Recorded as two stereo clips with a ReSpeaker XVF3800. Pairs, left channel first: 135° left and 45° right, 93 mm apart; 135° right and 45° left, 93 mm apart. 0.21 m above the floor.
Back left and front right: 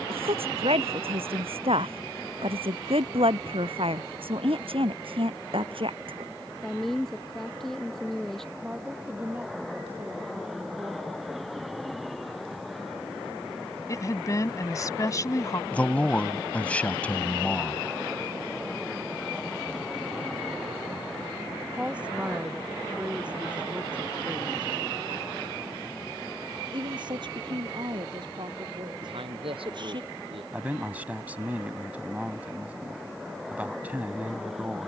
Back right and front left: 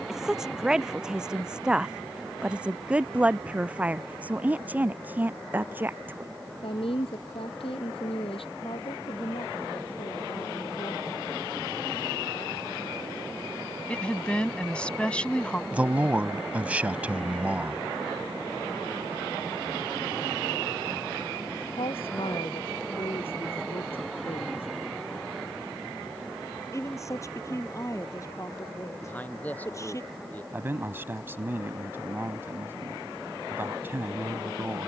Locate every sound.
0.1 s a woman speaking: 40° right; by 6.3 s 20° right
6.6 s a woman speaking: 140° right
8.6 s a woman speaking: 120° right
13.9 s a woman speaking: 155° left
15.7 s a man speaking: 90° left
21.7 s a woman speaking: 125° right
26.7 s a woman speaking: 80° right
29.0 s a man speaking: 60° right
30.5 s a man speaking: 10° left